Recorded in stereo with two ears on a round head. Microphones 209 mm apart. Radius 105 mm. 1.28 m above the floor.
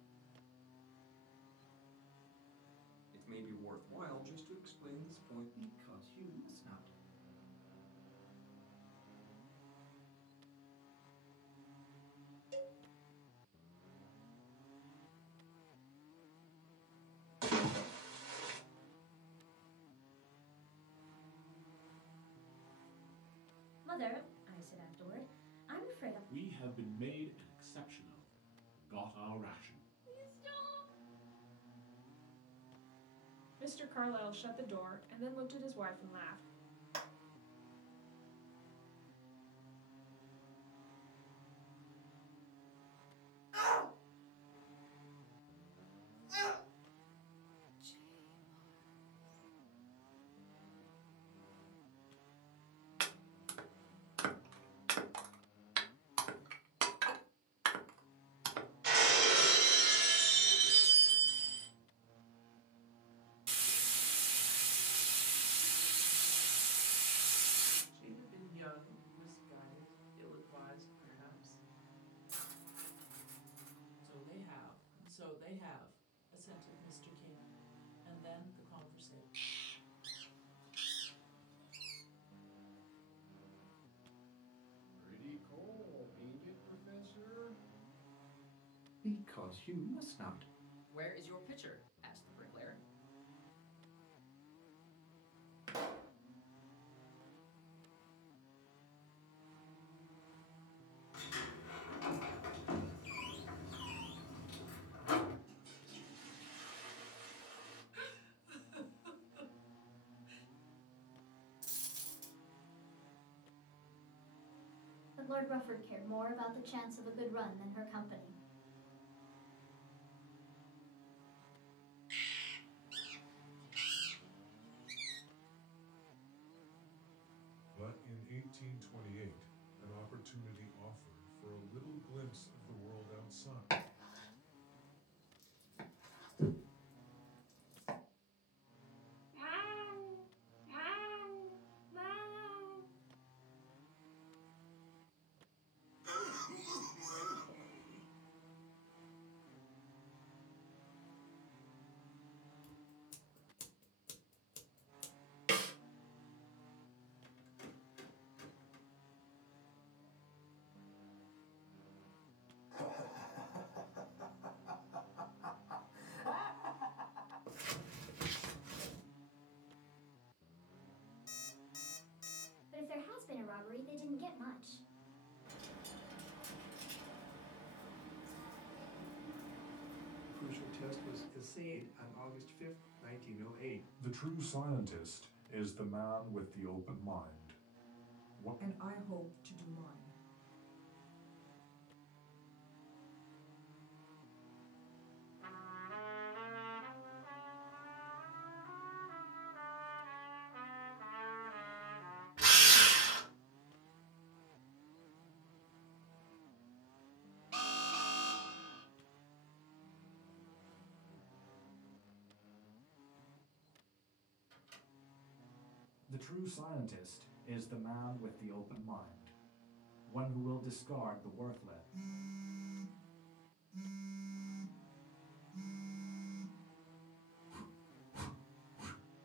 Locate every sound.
3.1 s a man speaking: 50° right (ahead or behind), 1.1 m; by 5.5 s 70° right (ahead or behind), 1.7 m
5.5 s a man speaking: 80° right, 1.3 m
12.5 s a cowbell: 50° right (ahead or behind), 0.8 m
17.4 s a splash: 55° right (ahead or behind), 1.1 m
23.9 s a woman speaking: 45° right (ahead or behind), 1.2 m
26.3 s a man speaking: 65° right (ahead or behind), 0.9 m
30.1 s crying: 5° right (ahead or behind), 0.7 m
33.6 s a woman speaking: 30° right (ahead or behind), 0.8 m
36.9 s a clap: 25° right (ahead or behind), 1.2 m
43.5 s a shout: 65° right (ahead or behind), 1.8 m
47.8 s whispering: 50° right (ahead or behind), 1.4 m
53.0 s chopping: 80° right, 0.6 m
58.8 s breaking glass: 50° right (ahead or behind), 2 m
63.5 s frying: 25° right (ahead or behind), 0.6 m
67.9 s a woman speaking: 75° right (ahead or behind), 1.5 m
72.3 s cutlery clinking: 60° right (ahead or behind), 1.2 m
74.0 s a woman speaking: 50° right (ahead or behind), 1.5 m
79.3 s a bird: 60° right (ahead or behind), 0.6 m
85.0 s a man speaking: 70° right (ahead or behind), 1.5 m
89.0 s a man speaking: 5° left (ahead or behind), 0.9 m
90.9 s a man speaking: 80° left, 0.5 m
95.7 s a pop: 15° right (ahead or behind), 0.7 m
101.1 s a sliding door: 65° left (ahead or behind), 0.5 m
105.5 s a toilet flushing: 45° right (ahead or behind), 1.7 m
107.9 s a giggle: 55° right (ahead or behind), 2 m
111.6 s a dropped coin: 15° right (ahead or behind), 0.7 m
115.2 s a woman speaking: 65° right (ahead or behind), 1.5 m
122.1 s a bird: 40° right (ahead or behind), 0.8 m
127.7 s a man speaking: 55° right (ahead or behind), 1.4 m
133.7 s chopping: 15° left (ahead or behind), 0.9 m
139.3 s a cat meowing: 30° right (ahead or behind), 1.3 m
146.0 s a cough: 75° right (ahead or behind), 1.7 m
152.6 s scissors: 35° left (ahead or behind), 0.6 m
155.5 s a snare drum: 40° right (ahead or behind), 0.7 m
157.2 s a rattle: 45° left (ahead or behind), 0.7 m
162.7 s laughter: 65° left (ahead or behind), 0.6 m
167.5 s scissors: 35° right (ahead or behind), 0.7 m
171.3 s an alarm clock: 20° left (ahead or behind), 0.7 m
172.7 s a woman speaking: 5° right (ahead or behind), 1.3 m
175.4 s a dropped coin: 30° right (ahead or behind), 1.3 m
180.3 s a man speaking: 75° right (ahead or behind), 1.8 m
184.0 s a man speaking: 25° right (ahead or behind), 1.3 m
188.6 s a woman speaking: 50° right (ahead or behind), 1.6 m
195.4 s a trumpet: 50° right (ahead or behind), 1.6 m
202.4 s a drill: 55° right (ahead or behind), 1.6 m
207.5 s an alarm: 45° right (ahead or behind), 1.4 m
214.5 s a microwave: 65° right (ahead or behind), 1.7 m
216.1 s a man speaking: 30° right (ahead or behind), 1.0 m
221.9 s a phone buzzing: 45° right (ahead or behind), 1.6 m
227.5 s a whoosh: 65° right (ahead or behind), 2 m